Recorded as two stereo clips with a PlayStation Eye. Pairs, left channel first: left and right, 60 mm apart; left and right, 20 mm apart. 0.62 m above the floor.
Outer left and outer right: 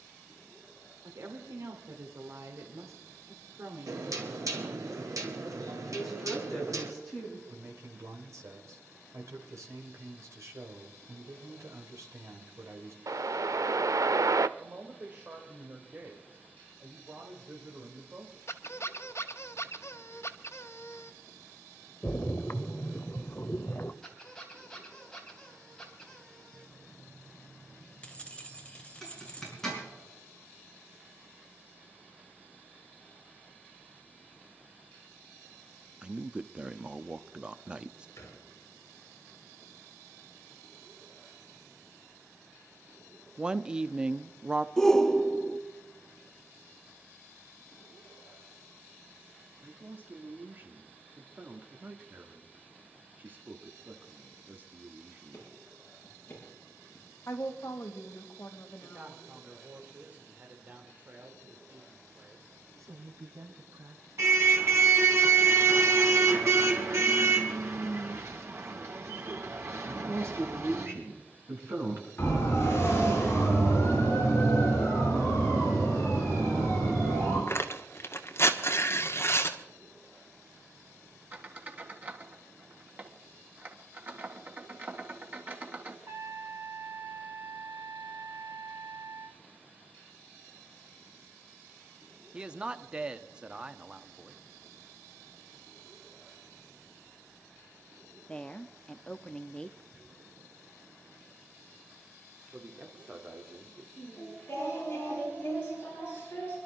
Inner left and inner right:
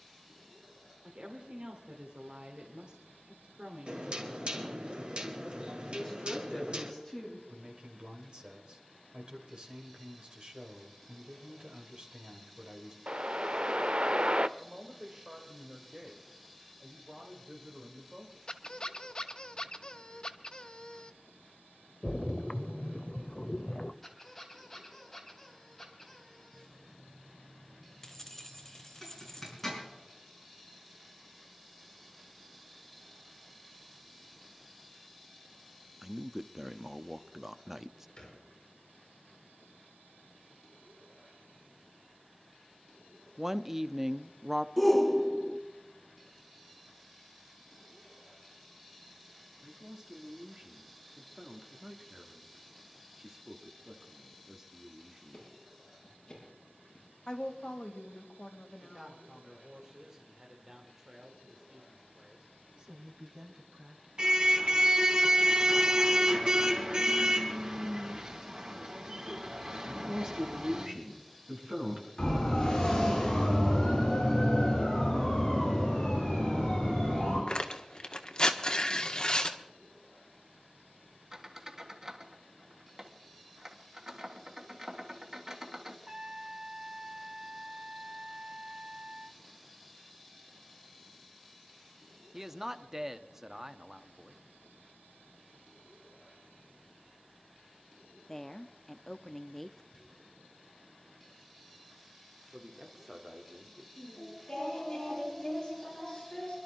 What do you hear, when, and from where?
1.0 s a woman speaking: 60° right (ahead or behind), 2 m
3.9 s knocking: 75° right (ahead or behind), 2.5 m
5.9 s a woman speaking: 5° left (ahead or behind), 7 m
7.5 s a man speaking: 65° right (ahead or behind), 3.5 m
13.1 s a whoosh: 85° right, 0.6 m
14.6 s a man speaking: 30° right (ahead or behind), 2.5 m
18.5 s a squeak: 55° left (ahead or behind), 1.1 m
22.0 s a splash: 40° left (ahead or behind), 0.7 m
24.0 s a squeak: 10° left (ahead or behind), 3 m
26.5 s keys jangling: 20° left (ahead or behind), 2 m
29.0 s a zipper: 10° left (ahead or behind), 6.5 m
36.0 s a man speaking: 15° right (ahead or behind), 0.6 m
38.2 s a thud: 55° left (ahead or behind), 5 m
43.4 s a woman speaking: 15° right (ahead or behind), 0.6 m
44.8 s a shout: 10° left (ahead or behind), 0.7 m
49.6 s a man speaking: 35° right (ahead or behind), 1.4 m
55.3 s ticking: 35° left (ahead or behind), 6.5 m
57.3 s a woman speaking: 55° left (ahead or behind), 2.5 m
58.8 s a man speaking: 30° right (ahead or behind), 2.5 m
62.8 s a woman speaking: 80° right, 4 m
64.2 s a car horn: 55° right (ahead or behind), 3 m
69.9 s a man speaking: 50° right (ahead or behind), 7.5 m
72.2 s a siren: 40° left (ahead or behind), 8.5 m; by 77.4 s 45° left (ahead or behind), 14 m
77.5 s tearing paper: 50° left (ahead or behind), 1.3 m
81.3 s a squeak: 30° right (ahead or behind), 1.8 m
86.1 s a trumpet: 65° right (ahead or behind), 1.8 m
92.3 s a man speaking: 15° right (ahead or behind), 1.0 m
98.3 s a woman speaking: 20° left (ahead or behind), 0.6 m
99.9 s tearing paper: 5° left (ahead or behind), 5 m
102.5 s a man speaking: 25° right (ahead or behind), 2 m
104.0 s singing: 40° left (ahead or behind), 7.5 m